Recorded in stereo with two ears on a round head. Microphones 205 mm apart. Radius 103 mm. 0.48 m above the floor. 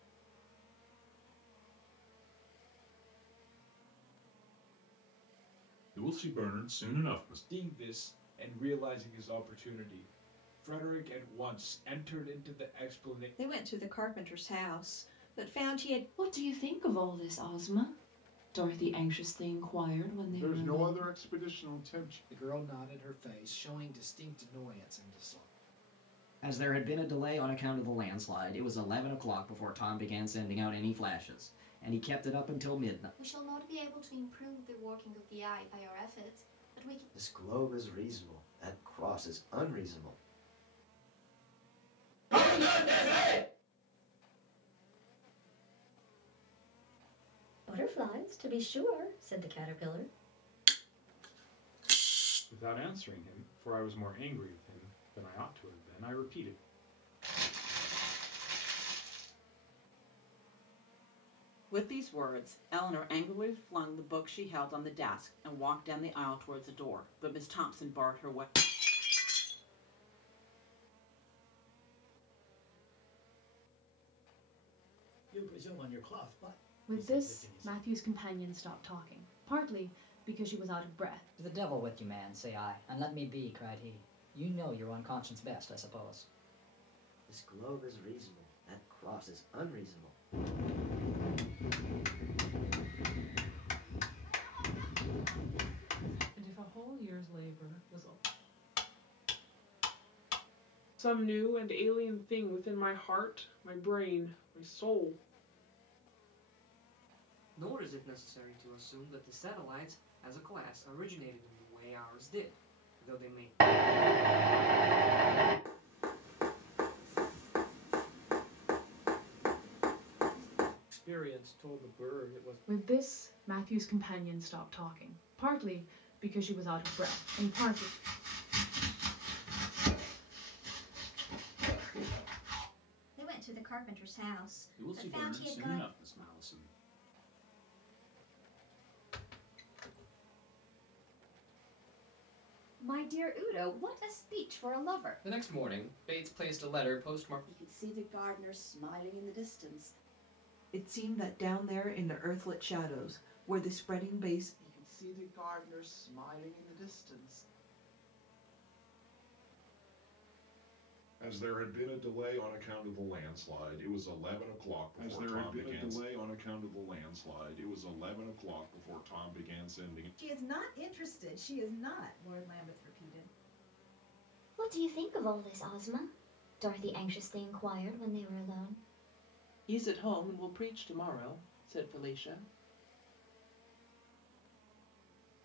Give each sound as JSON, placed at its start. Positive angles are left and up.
{"t": 6.0, "sound": "a man speaking", "side_deg": -60, "distance_m": 1.5}
{"t": 7.5, "sound": "a man speaking", "side_deg": -25, "distance_m": 1.5}
{"t": 13.4, "sound": "a woman speaking", "side_deg": 25, "distance_m": 0.8}
{"t": 16.2, "sound": "a woman speaking", "side_deg": 20, "distance_m": 0.9}
{"t": 20.3, "sound": "a man speaking", "side_deg": 25, "distance_m": 0.7}
{"t": 22.3, "sound": "a man speaking", "side_deg": 5, "distance_m": 1.5}
{"t": 26.4, "sound": "a man speaking", "side_deg": 40, "distance_m": 1.0}
{"t": 33.2, "sound": "a woman speaking", "side_deg": -40, "distance_m": 2.0}
{"t": 37.1, "sound": "a man speaking", "side_deg": -15, "distance_m": 1.4}
{"t": 42.3, "sound": "a shout", "side_deg": -55, "distance_m": 1.5}
{"t": 47.7, "sound": "a woman speaking", "side_deg": -35, "distance_m": 1.6}
{"t": 50.7, "sound": "a camera shutter", "side_deg": -70, "distance_m": 0.6}
{"t": 52.5, "sound": "a man speaking", "side_deg": 20, "distance_m": 0.7}
{"t": 57.2, "sound": "crumpling", "side_deg": -50, "distance_m": 1.2}
{"t": 61.7, "sound": "a woman speaking", "side_deg": 20, "distance_m": 0.7}
{"t": 68.5, "sound": "dishes clattering", "side_deg": 20, "distance_m": 0.7}
{"t": 75.3, "sound": "a man speaking", "side_deg": 25, "distance_m": 0.8}
{"t": 76.9, "sound": "a woman speaking", "side_deg": -20, "distance_m": 0.7}
{"t": 81.4, "sound": "a man speaking", "side_deg": -15, "distance_m": 0.8}
{"t": 87.3, "sound": "a man speaking", "side_deg": -5, "distance_m": 0.8}
{"t": 90.3, "sound": "a bell", "side_deg": 30, "distance_m": 0.5}
{"t": 96.4, "sound": "a woman speaking", "side_deg": -20, "distance_m": 1.7}
{"t": 98.2, "sound": "cutlery clinking", "side_deg": 60, "distance_m": 0.6}
{"t": 101.0, "sound": "a woman speaking", "side_deg": 25, "distance_m": 0.8}
{"t": 107.6, "sound": "a man speaking", "side_deg": -25, "distance_m": 1.3}
{"t": 113.6, "sound": "a drill", "side_deg": -45, "distance_m": 1.0}
{"t": 115.7, "sound": "dripping", "side_deg": -10, "distance_m": 0.9}
{"t": 120.9, "sound": "a man speaking", "side_deg": -10, "distance_m": 0.8}
{"t": 122.7, "sound": "a woman speaking", "side_deg": -40, "distance_m": 1.2}
{"t": 126.8, "sound": "chopping", "side_deg": -40, "distance_m": 1.3}
{"t": 133.2, "sound": "a woman speaking", "side_deg": -45, "distance_m": 1.7}
{"t": 134.8, "sound": "a man speaking", "side_deg": -25, "distance_m": 0.8}
{"t": 139.1, "sound": "a squeak", "side_deg": 45, "distance_m": 0.6}
{"t": 142.8, "sound": "a woman speaking", "side_deg": -20, "distance_m": 0.8}
{"t": 145.2, "sound": "a man speaking", "side_deg": 0, "distance_m": 1.5}
{"t": 147.5, "sound": "a woman speaking", "side_deg": -35, "distance_m": 0.9}
{"t": 150.7, "sound": "a woman speaking", "side_deg": 5, "distance_m": 0.8}
{"t": 154.6, "sound": "a woman speaking", "side_deg": 5, "distance_m": 1.3}
{"t": 161.2, "sound": "a man speaking", "side_deg": -45, "distance_m": 1.4}
{"t": 165.0, "sound": "a man speaking", "side_deg": -30, "distance_m": 0.8}
{"t": 170.2, "sound": "a woman speaking", "side_deg": 40, "distance_m": 1.1}
{"t": 174.6, "sound": "a woman speaking", "side_deg": -20, "distance_m": 1.7}
{"t": 179.7, "sound": "a woman speaking", "side_deg": 25, "distance_m": 0.7}